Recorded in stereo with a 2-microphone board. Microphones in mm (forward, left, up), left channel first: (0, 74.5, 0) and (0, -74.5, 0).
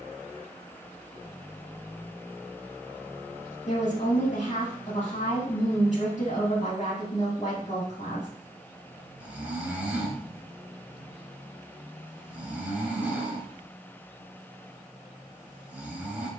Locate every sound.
3.7 s a woman speaking: 55° left (ahead or behind), 2 m
9.2 s snoring: 10° right (ahead or behind), 1.5 m